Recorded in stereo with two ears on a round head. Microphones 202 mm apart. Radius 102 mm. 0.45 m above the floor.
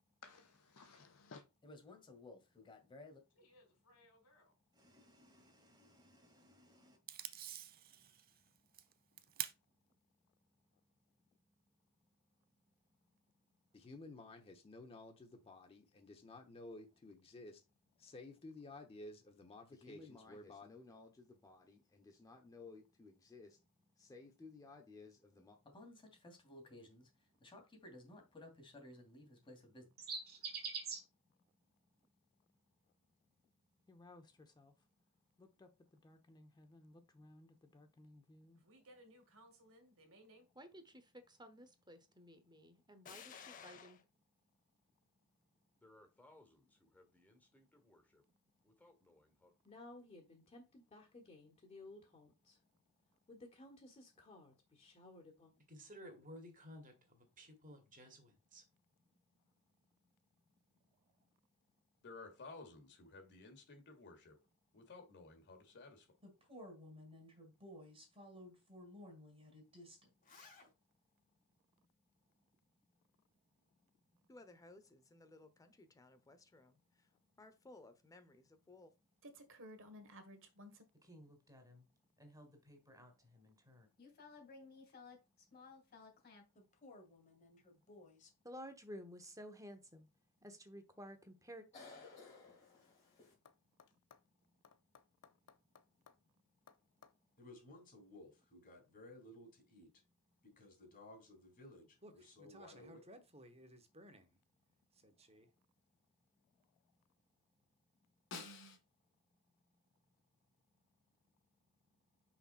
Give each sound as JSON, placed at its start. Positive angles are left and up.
{"t": 0.2, "sound": "footsteps", "side_deg": 70, "distance_m": 1.6}
{"t": 1.6, "sound": "a man speaking", "side_deg": 20, "distance_m": 1.9}
{"t": 3.3, "sound": "a woman speaking", "side_deg": 70, "distance_m": 3.5}
{"t": 4.7, "sound": "boiling", "side_deg": -20, "distance_m": 1.6}
{"t": 7.1, "sound": "tape being pulled", "side_deg": -40, "distance_m": 0.6}
{"t": 13.7, "sound": "a man speaking", "side_deg": 25, "distance_m": 1.0}
{"t": 19.7, "sound": "a man speaking", "side_deg": 15, "distance_m": 1.0}
{"t": 25.6, "sound": "a man speaking", "side_deg": 25, "distance_m": 2.5}
{"t": 30.0, "sound": "a bird", "side_deg": -45, "distance_m": 1.8}
{"t": 33.9, "sound": "a woman speaking", "side_deg": 20, "distance_m": 0.8}
{"t": 38.5, "sound": "a woman speaking", "side_deg": -65, "distance_m": 2.0}
{"t": 40.5, "sound": "a woman speaking", "side_deg": -20, "distance_m": 1.0}
{"t": 43.0, "sound": "an explosion", "side_deg": 35, "distance_m": 0.6}
{"t": 45.8, "sound": "a man speaking", "side_deg": 5, "distance_m": 1.5}
{"t": 49.6, "sound": "a woman speaking", "side_deg": 30, "distance_m": 1.5}
{"t": 55.6, "sound": "a woman speaking", "side_deg": -35, "distance_m": 1.8}
{"t": 62.0, "sound": "a man speaking", "side_deg": 50, "distance_m": 1.9}
{"t": 66.2, "sound": "a woman speaking", "side_deg": -25, "distance_m": 2.5}
{"t": 70.2, "sound": "a zipper", "side_deg": 40, "distance_m": 4.0}
{"t": 74.3, "sound": "a woman speaking", "side_deg": 15, "distance_m": 1.0}
{"t": 79.2, "sound": "a woman speaking", "side_deg": -60, "distance_m": 1.6}
{"t": 80.9, "sound": "a woman speaking", "side_deg": -15, "distance_m": 1.7}
{"t": 84.0, "sound": "a woman speaking", "side_deg": 45, "distance_m": 3.0}
{"t": 86.5, "sound": "a woman speaking", "side_deg": 35, "distance_m": 2.0}
{"t": 88.5, "sound": "a woman speaking", "side_deg": -15, "distance_m": 0.8}
{"t": 91.7, "sound": "a cough", "side_deg": 30, "distance_m": 3.0}
{"t": 93.5, "sound": "tapping", "side_deg": 75, "distance_m": 0.8}
{"t": 97.4, "sound": "a man speaking", "side_deg": 40, "distance_m": 4.0}
{"t": 102.0, "sound": "a man speaking", "side_deg": -25, "distance_m": 1.0}
{"t": 108.3, "sound": "a snare drum", "side_deg": 60, "distance_m": 2.5}